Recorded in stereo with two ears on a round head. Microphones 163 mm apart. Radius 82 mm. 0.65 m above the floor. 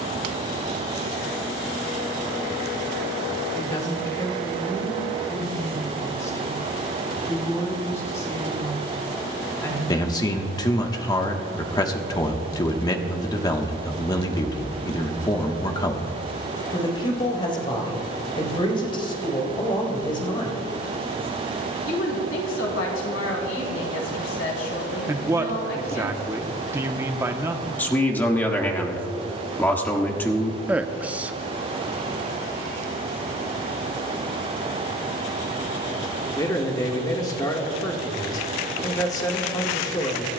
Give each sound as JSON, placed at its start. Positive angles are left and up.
{"t": 3.5, "sound": "a woman speaking", "side_deg": 20, "distance_m": 1.6}
{"t": 9.9, "sound": "a man speaking", "side_deg": 20, "distance_m": 1.2}
{"t": 16.7, "sound": "a man speaking", "side_deg": 30, "distance_m": 4.0}
{"t": 21.9, "sound": "a woman speaking", "side_deg": 75, "distance_m": 4.5}
{"t": 25.1, "sound": "a man speaking", "side_deg": -15, "distance_m": 1.0}
{"t": 27.8, "sound": "a man speaking", "side_deg": 10, "distance_m": 1.4}
{"t": 30.7, "sound": "a man speaking", "side_deg": -10, "distance_m": 0.5}
{"t": 36.4, "sound": "a man speaking", "side_deg": 20, "distance_m": 1.6}